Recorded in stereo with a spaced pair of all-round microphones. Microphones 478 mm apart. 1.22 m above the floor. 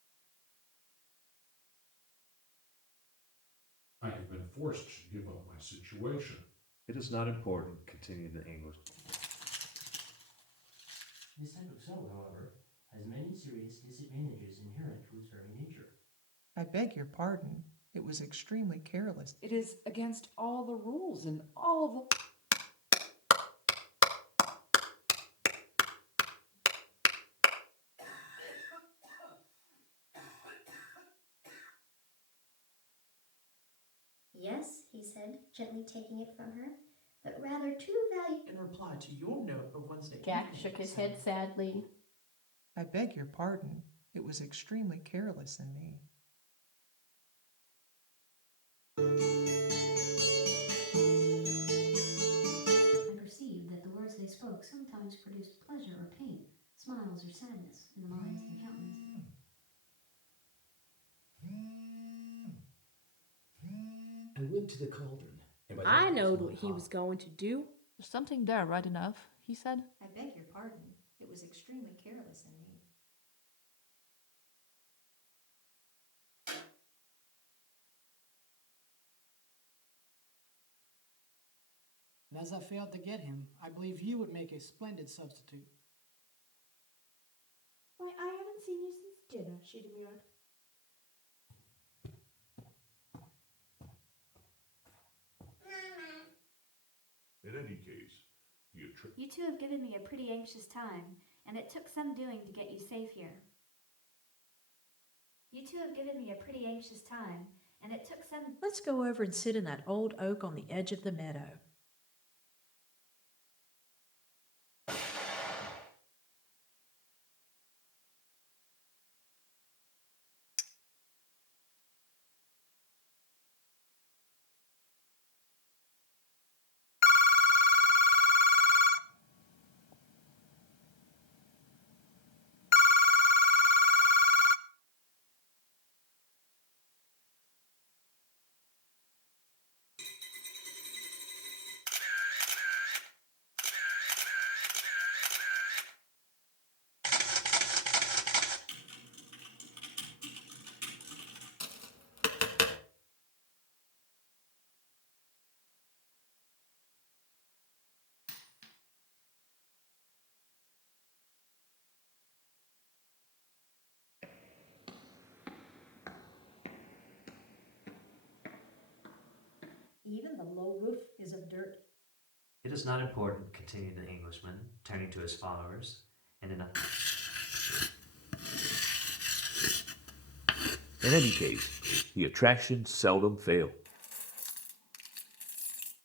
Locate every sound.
4.0 s a man speaking: 25° right (ahead or behind), 6 m
6.9 s a man speaking: 20° left (ahead or behind), 2 m
8.9 s crumpling: 10° left (ahead or behind), 3.5 m
11.4 s a man speaking: 85° right, 7.5 m
16.6 s a woman speaking: 80° right, 1.0 m
19.4 s a woman speaking: 10° left (ahead or behind), 2 m
22.1 s a clap: 30° left (ahead or behind), 1.1 m
28.0 s a cough: 80° right, 8.5 m
34.3 s a woman speaking: 25° right (ahead or behind), 6.5 m
38.5 s a woman speaking: 40° right (ahead or behind), 5 m
40.2 s a woman speaking: 60° left (ahead or behind), 1.5 m
42.8 s a woman speaking: 70° right (ahead or behind), 1.1 m
49.0 s a guitar: 40° right (ahead or behind), 6 m
53.1 s a woman speaking: 55° right (ahead or behind), 9 m
58.1 s a phone buzzing: 80° right, 3 m
64.3 s a man speaking: 15° right (ahead or behind), 6 m
65.8 s a woman speaking: 20° right (ahead or behind), 0.9 m
68.0 s a woman speaking: 70° left (ahead or behind), 0.5 m
70.0 s a woman speaking: 40° right (ahead or behind), 4 m
76.5 s a clap: 75° right (ahead or behind), 9.5 m
82.3 s a man speaking: 50° right (ahead or behind), 1.3 m
88.0 s a woman speaking: 10° right (ahead or behind), 3.5 m
91.5 s footsteps: 50° left (ahead or behind), 2.5 m; by 95.5 s 5° left (ahead or behind), 5.5 m
95.6 s a child speaking: 70° right (ahead or behind), 5.5 m
97.4 s a man speaking: 25° right (ahead or behind), 4 m
99.2 s a woman speaking: 45° right (ahead or behind), 2 m
105.5 s a woman speaking: 40° right (ahead or behind), 5.5 m
108.6 s a woman speaking: centre (ahead or behind), 1.4 m
114.9 s an explosion: centre (ahead or behind), 4.5 m
120.6 s a clink: 70° left (ahead or behind), 0.6 m
127.0 s a phone ringing: 75° left (ahead or behind), 0.5 m
140.0 s a dropped coin: 40° right (ahead or behind), 6.5 m
141.9 s a camera shutter: 85° right, 1.2 m
148.7 s typing on a keyboard: 40° right (ahead or behind), 4.5 m
151.6 s tapping: 35° left (ahead or behind), 1.2 m
158.3 s a dropped coin: 60° right (ahead or behind), 3 m
164.2 s footsteps: 15° right (ahead or behind), 1.5 m; by 169.9 s 25° left (ahead or behind), 3 m
170.1 s a woman speaking: 70° left (ahead or behind), 2 m
172.6 s a man speaking: 50° right (ahead or behind), 5 m
176.8 s writing: 30° left (ahead or behind), 0.6 m
181.0 s a man speaking: 5° right (ahead or behind), 0.7 m
183.8 s keys jangling: 55° left (ahead or behind), 1.1 m